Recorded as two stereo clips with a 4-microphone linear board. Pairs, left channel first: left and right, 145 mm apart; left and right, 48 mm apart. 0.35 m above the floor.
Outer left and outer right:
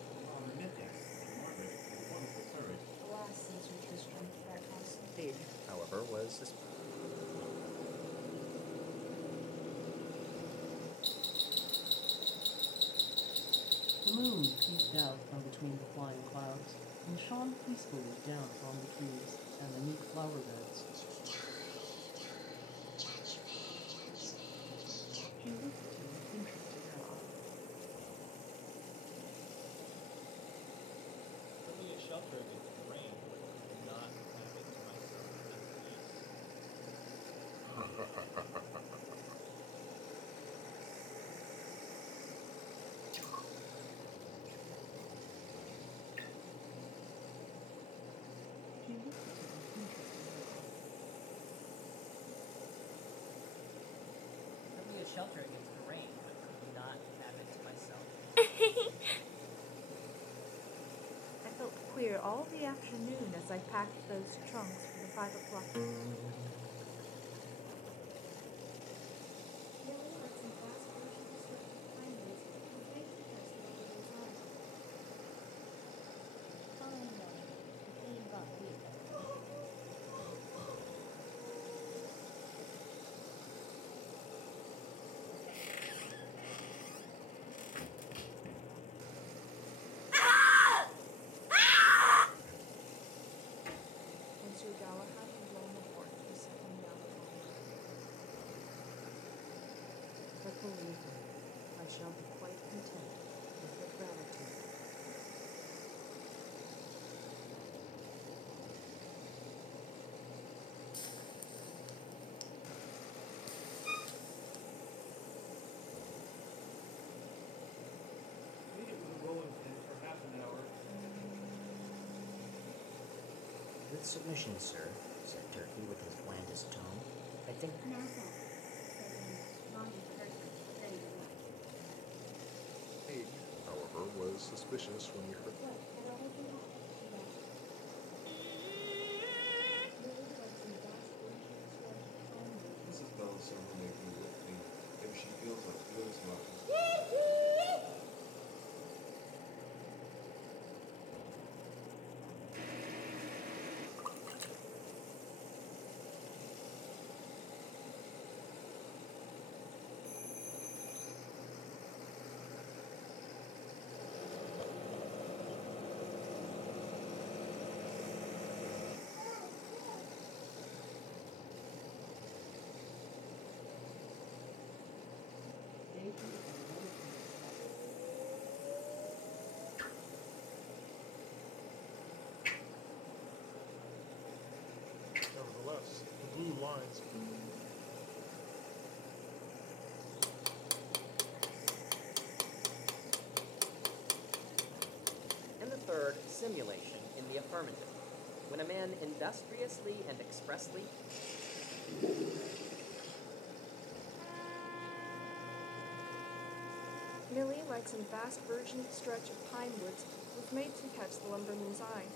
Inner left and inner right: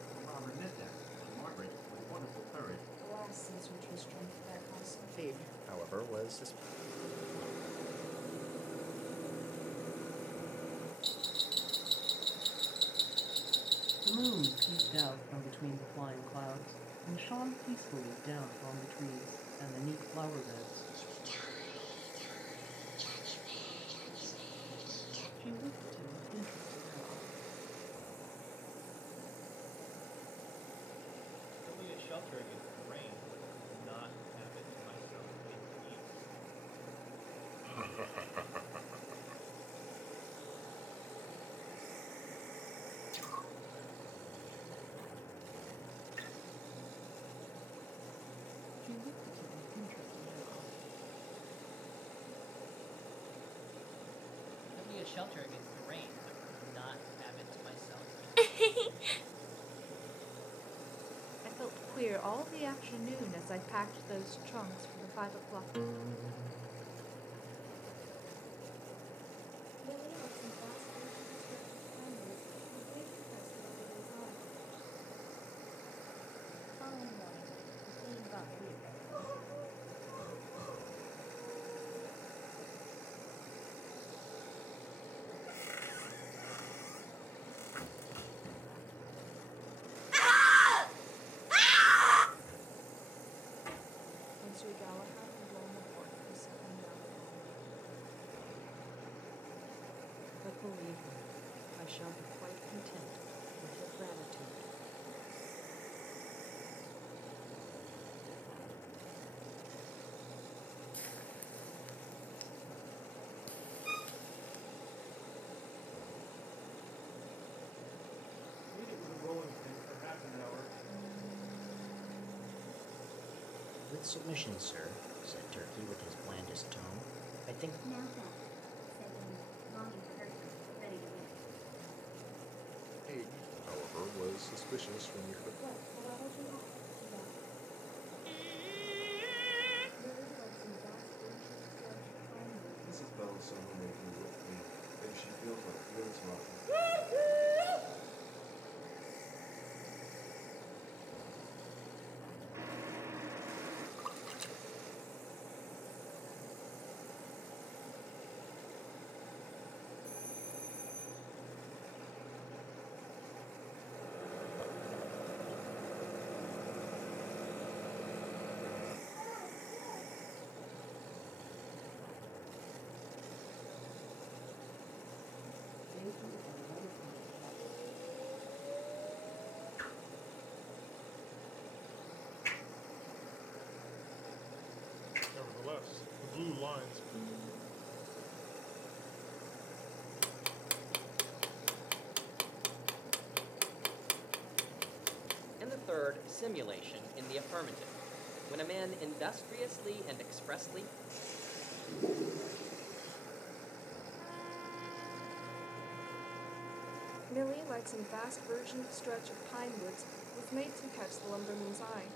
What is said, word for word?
Father met death, and Margaret, with wonderful courage. The last seas which was strength of that castle. Kate, however, was this. The moon peeped out from between the flying clouds and shone peacefully down upon the trees and the neat flower beds. She looked at him with interest in her eye. Really a shelter against the rain, and not have it in myself. She looked at him with interest in her eye. Really a shelter against the rain, but not have it to myself. I felt queer all the afternoon as I packed those trunks for the five o'clock. Sir Galahad and blown the horn for settling down the moment. But believe me, I shall be quite content with your gratitude. Leave it with the rolling pin for half an hour. With submission, sir, said Turkey with his blandest tone. I think... Now, sir, said the longing person, ready to wait. Paige, however, was suspicious when he heard... What? What would you want? Missus Bell someone may be with me if she feels her feels wrong. Nevertheless, the blue lines. And the third, simulation in the affirmative. When a man industriously and expressly Millie, like some vast virgin stretch of pine woods, was made to catch the lumberman's eye.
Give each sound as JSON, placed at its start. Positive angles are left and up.
{"t": 0.1, "sound": "a man speaking", "side_deg": 70, "distance_m": 4.0}
{"t": 3.0, "sound": "a woman speaking", "side_deg": 5, "distance_m": 3.0}
{"t": 5.2, "sound": "a man speaking", "side_deg": -5, "distance_m": 0.8}
{"t": 6.7, "sound": "a microwave", "side_deg": 35, "distance_m": 4.0}
{"t": 11.0, "sound": "a bell", "side_deg": 10, "distance_m": 2.0}
{"t": 14.1, "sound": "a woman speaking", "side_deg": 30, "distance_m": 2.0}
{"t": 20.9, "sound": "whispering", "side_deg": 25, "distance_m": 3.5}
{"t": 25.4, "sound": "a woman speaking", "side_deg": 10, "distance_m": 2.5}
{"t": 31.6, "sound": "a man speaking", "side_deg": 35, "distance_m": 1.4}
{"t": 37.6, "sound": "laughter", "side_deg": -30, "distance_m": 1.1}
{"t": 43.1, "sound": "a splash", "side_deg": 75, "distance_m": 6.5}
{"t": 48.8, "sound": "a woman speaking", "side_deg": -30, "distance_m": 2.5}
{"t": 54.8, "sound": "a man speaking", "side_deg": 20, "distance_m": 2.0}
{"t": 58.4, "sound": "a giggle", "side_deg": 10, "distance_m": 0.5}
{"t": 61.4, "sound": "a woman speaking", "side_deg": 15, "distance_m": 0.9}
{"t": 65.7, "sound": "a guitar", "side_deg": -15, "distance_m": 0.6}
{"t": 69.8, "sound": "a woman speaking", "side_deg": 75, "distance_m": 6.5}
{"t": 76.7, "sound": "a woman speaking", "side_deg": 40, "distance_m": 1.6}
{"t": 78.8, "sound": "crying", "side_deg": 55, "distance_m": 4.0}
{"t": 85.5, "sound": "a cupboard door", "side_deg": 65, "distance_m": 0.6}
{"t": 90.1, "sound": "a scream", "side_deg": -10, "distance_m": 1.6}
{"t": 92.4, "sound": "a cupboard door", "side_deg": 90, "distance_m": 7.0}
{"t": 94.4, "sound": "a woman speaking", "side_deg": 0, "distance_m": 0.9}
{"t": 100.4, "sound": "a woman speaking", "side_deg": -20, "distance_m": 1.0}
{"t": 110.9, "sound": "frying", "side_deg": 30, "distance_m": 1.3}
{"t": 113.8, "sound": "a violin", "side_deg": -5, "distance_m": 0.6}
{"t": 118.7, "sound": "a man speaking", "side_deg": 70, "distance_m": 6.0}
{"t": 120.8, "sound": "a pop", "side_deg": 30, "distance_m": 2.5}
{"t": 123.9, "sound": "a man speaking", "side_deg": -20, "distance_m": 1.2}
{"t": 127.8, "sound": "a woman speaking", "side_deg": 25, "distance_m": 5.5}
{"t": 133.1, "sound": "a man speaking", "side_deg": 0, "distance_m": 0.9}
{"t": 135.6, "sound": "a woman speaking", "side_deg": 80, "distance_m": 7.0}
{"t": 138.3, "sound": "singing", "side_deg": -30, "distance_m": 0.9}
{"t": 140.0, "sound": "a woman speaking", "side_deg": 40, "distance_m": 1.6}
{"t": 142.8, "sound": "a man speaking", "side_deg": 80, "distance_m": 6.5}
{"t": 146.7, "sound": "a scream", "side_deg": -45, "distance_m": 1.6}
{"t": 152.5, "sound": "boiling", "side_deg": -80, "distance_m": 1.1}
{"t": 154.0, "sound": "a splash", "side_deg": -15, "distance_m": 1.3}
{"t": 160.0, "sound": "a doorbell", "side_deg": 20, "distance_m": 5.5}
{"t": 163.9, "sound": "a microwave", "side_deg": 45, "distance_m": 1.5}
{"t": 169.1, "sound": "a child speaking", "side_deg": 80, "distance_m": 5.5}
{"t": 175.9, "sound": "a woman speaking", "side_deg": 65, "distance_m": 3.5}
{"t": 177.6, "sound": "an explosion", "side_deg": 75, "distance_m": 5.0}
{"t": 179.8, "sound": "a whoosh", "side_deg": 65, "distance_m": 6.0}
{"t": 185.3, "sound": "a man speaking", "side_deg": -25, "distance_m": 1.1}
{"t": 187.1, "sound": "a guitar", "side_deg": 85, "distance_m": 6.0}
{"t": 190.2, "sound": "ticking", "side_deg": -25, "distance_m": 0.8}
{"t": 195.6, "sound": "a man speaking", "side_deg": -20, "distance_m": 0.9}
{"t": 201.1, "sound": "a toilet flushing", "side_deg": 65, "distance_m": 3.5}
{"t": 204.2, "sound": "a trumpet", "side_deg": -5, "distance_m": 3.0}
{"t": 207.3, "sound": "a woman speaking", "side_deg": 5, "distance_m": 1.0}